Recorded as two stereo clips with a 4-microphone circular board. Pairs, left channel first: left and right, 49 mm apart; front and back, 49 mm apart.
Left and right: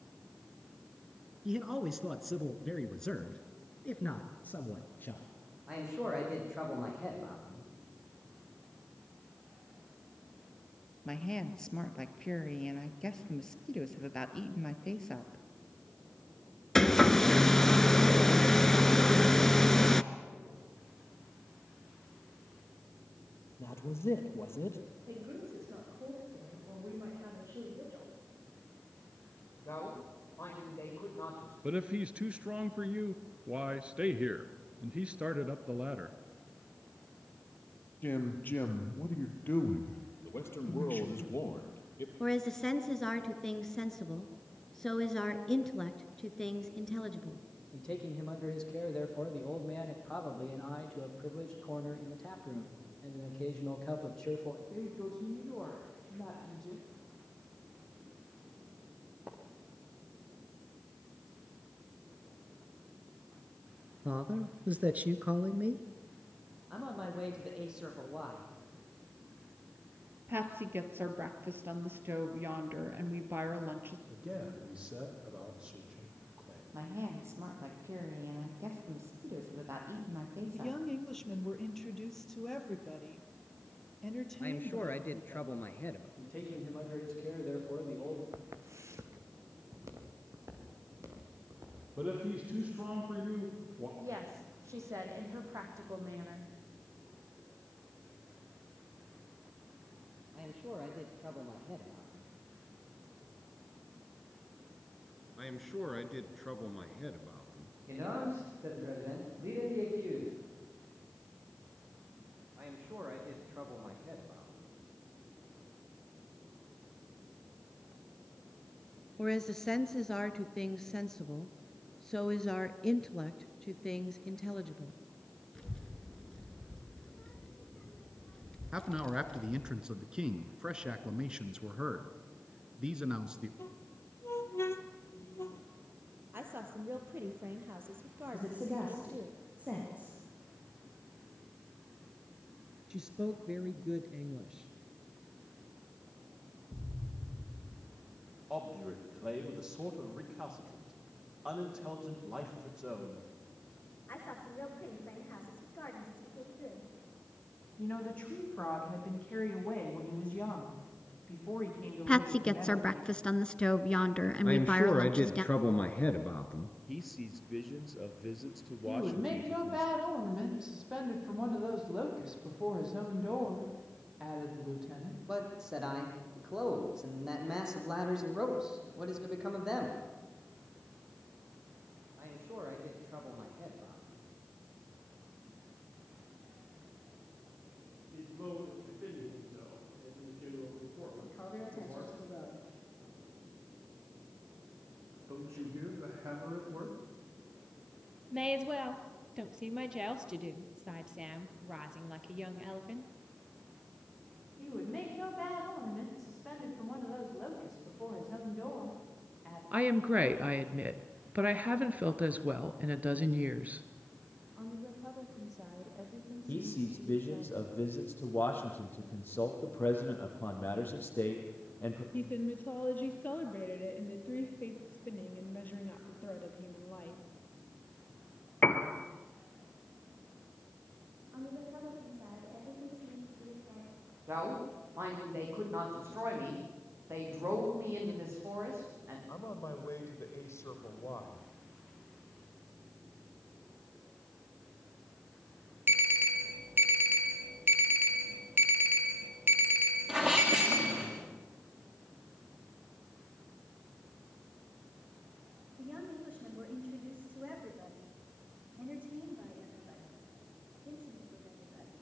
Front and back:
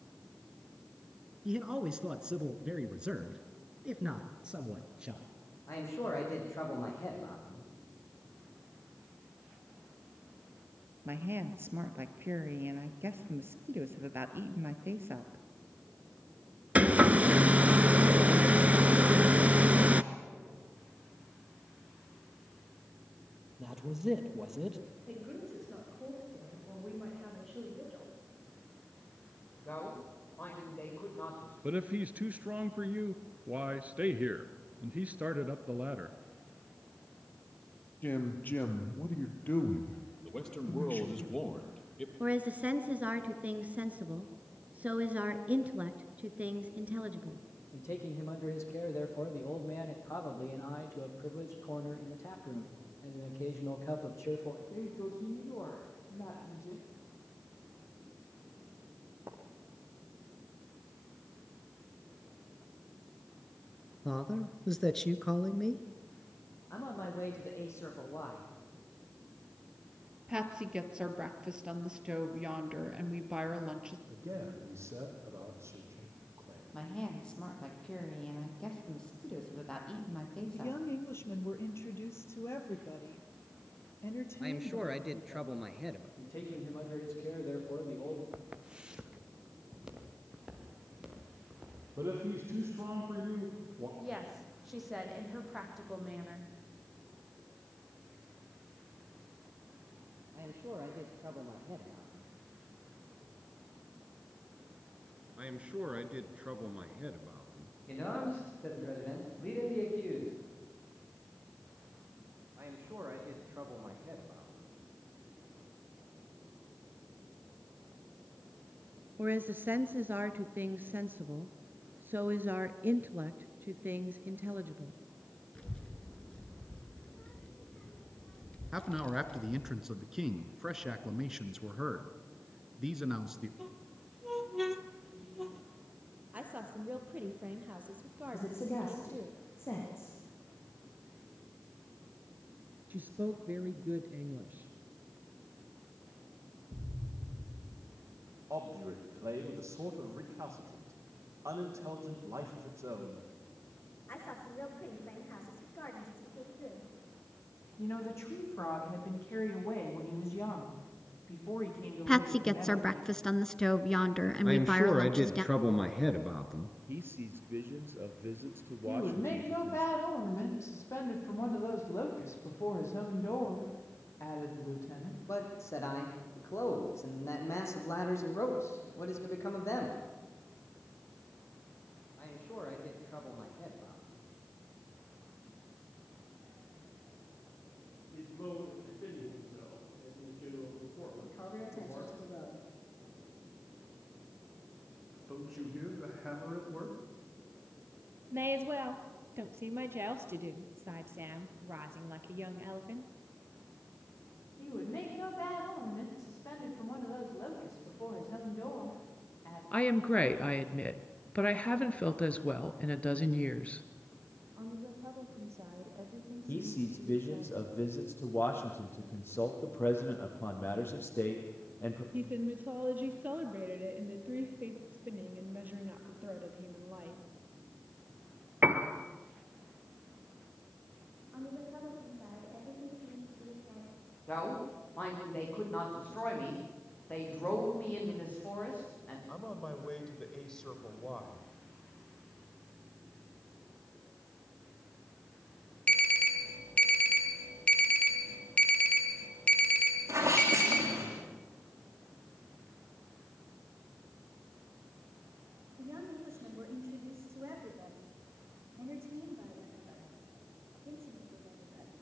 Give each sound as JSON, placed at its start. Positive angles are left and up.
{"t": 1.4, "sound": "a man speaking", "azimuth_deg": -140, "distance_m": 1.7}
{"t": 5.7, "sound": "a man speaking", "azimuth_deg": -15, "distance_m": 7.5}
{"t": 11.1, "sound": "a woman speaking", "azimuth_deg": 160, "distance_m": 1.7}
{"t": 16.8, "sound": "a hair dryer", "azimuth_deg": 160, "distance_m": 0.6}
{"t": 23.6, "sound": "a man speaking", "azimuth_deg": 100, "distance_m": 3.0}
{"t": 25.1, "sound": "a woman speaking", "azimuth_deg": -95, "distance_m": 9.5}
{"t": 29.6, "sound": "a woman speaking", "azimuth_deg": 50, "distance_m": 7.5}
{"t": 31.6, "sound": "a man speaking", "azimuth_deg": -140, "distance_m": 1.3}
{"t": 38.0, "sound": "a man speaking", "azimuth_deg": 45, "distance_m": 3.0}
{"t": 40.2, "sound": "a man speaking", "azimuth_deg": 75, "distance_m": 4.0}
{"t": 42.2, "sound": "a woman speaking", "azimuth_deg": 160, "distance_m": 1.8}
{"t": 47.7, "sound": "a man speaking", "azimuth_deg": 10, "distance_m": 4.5}
{"t": 54.7, "sound": "a woman speaking", "azimuth_deg": 5, "distance_m": 5.5}
{"t": 59.3, "sound": "a splash", "azimuth_deg": -155, "distance_m": 3.5}
{"t": 64.0, "sound": "a man speaking", "azimuth_deg": -75, "distance_m": 1.3}
{"t": 66.7, "sound": "a man speaking", "azimuth_deg": -20, "distance_m": 3.5}
{"t": 70.3, "sound": "a woman speaking", "azimuth_deg": -110, "distance_m": 2.5}
{"t": 74.1, "sound": "a man speaking", "azimuth_deg": -160, "distance_m": 5.5}
{"t": 76.7, "sound": "a woman speaking", "azimuth_deg": -70, "distance_m": 4.5}
{"t": 80.5, "sound": "a woman speaking", "azimuth_deg": 10, "distance_m": 2.5}
{"t": 84.4, "sound": "a man speaking", "azimuth_deg": 95, "distance_m": 1.5}
{"t": 86.2, "sound": "a man speaking", "azimuth_deg": 15, "distance_m": 8.5}
{"t": 88.3, "sound": "footsteps", "azimuth_deg": -115, "distance_m": 1.6}
{"t": 92.0, "sound": "a man speaking", "azimuth_deg": -150, "distance_m": 5.0}
{"t": 94.0, "sound": "a woman speaking", "azimuth_deg": -95, "distance_m": 4.5}
{"t": 100.3, "sound": "a man speaking", "azimuth_deg": -160, "distance_m": 3.0}
{"t": 105.4, "sound": "a man speaking", "azimuth_deg": 175, "distance_m": 1.8}
{"t": 107.9, "sound": "a man speaking", "azimuth_deg": -65, "distance_m": 9.5}
{"t": 112.6, "sound": "a man speaking", "azimuth_deg": -140, "distance_m": 6.0}
{"t": 119.2, "sound": "a woman speaking", "azimuth_deg": 165, "distance_m": 1.4}
{"t": 125.5, "sound": "a child speaking", "azimuth_deg": 35, "distance_m": 1.0}
{"t": 128.7, "sound": "a man speaking", "azimuth_deg": -120, "distance_m": 1.4}
{"t": 133.6, "sound": "a squeak", "azimuth_deg": 95, "distance_m": 1.7}
{"t": 136.3, "sound": "a woman speaking", "azimuth_deg": -125, "distance_m": 2.5}
{"t": 138.3, "sound": "a woman speaking", "azimuth_deg": -30, "distance_m": 5.0}
{"t": 142.9, "sound": "a woman speaking", "azimuth_deg": -160, "distance_m": 1.4}
{"t": 146.7, "sound": "an explosion", "azimuth_deg": -160, "distance_m": 6.5}
{"t": 148.5, "sound": "a man speaking", "azimuth_deg": -165, "distance_m": 5.5}
{"t": 154.1, "sound": "a woman speaking", "azimuth_deg": 35, "distance_m": 8.0}
{"t": 157.8, "sound": "a woman speaking", "azimuth_deg": 25, "distance_m": 7.0}
{"t": 162.1, "sound": "a woman speaking", "azimuth_deg": 60, "distance_m": 1.1}
{"t": 164.4, "sound": "a man speaking", "azimuth_deg": 85, "distance_m": 1.4}
{"t": 166.9, "sound": "a man speaking", "azimuth_deg": 180, "distance_m": 2.0}
{"t": 168.9, "sound": "a woman speaking", "azimuth_deg": -15, "distance_m": 5.5}
{"t": 175.3, "sound": "a man speaking", "azimuth_deg": -15, "distance_m": 5.0}
{"t": 182.2, "sound": "a man speaking", "azimuth_deg": -60, "distance_m": 5.5}
{"t": 188.1, "sound": "a man speaking", "azimuth_deg": -30, "distance_m": 9.0}
{"t": 191.2, "sound": "a woman speaking", "azimuth_deg": 30, "distance_m": 7.0}
{"t": 195.3, "sound": "a man speaking", "azimuth_deg": -90, "distance_m": 7.5}
{"t": 198.3, "sound": "a woman speaking", "azimuth_deg": -165, "distance_m": 2.0}
{"t": 204.6, "sound": "a woman speaking", "azimuth_deg": 0, "distance_m": 9.5}
{"t": 209.7, "sound": "a woman speaking", "azimuth_deg": -50, "distance_m": 1.5}
{"t": 214.6, "sound": "a woman speaking", "azimuth_deg": -170, "distance_m": 5.0}
{"t": 216.5, "sound": "a man speaking", "azimuth_deg": 40, "distance_m": 4.5}
{"t": 222.1, "sound": "a woman speaking", "azimuth_deg": 135, "distance_m": 3.0}
{"t": 228.6, "sound": "a piano", "azimuth_deg": 135, "distance_m": 1.7}
{"t": 231.3, "sound": "a woman speaking", "azimuth_deg": -115, "distance_m": 6.5}
{"t": 234.3, "sound": "a woman speaking", "azimuth_deg": -60, "distance_m": 9.0}
{"t": 239.3, "sound": "a man speaking", "azimuth_deg": 75, "distance_m": 4.5}
{"t": 245.9, "sound": "an alarm", "azimuth_deg": -60, "distance_m": 2.5}
{"t": 250.1, "sound": "a sneeze", "azimuth_deg": -165, "distance_m": 7.0}
{"t": 255.8, "sound": "a woman speaking", "azimuth_deg": -145, "distance_m": 8.0}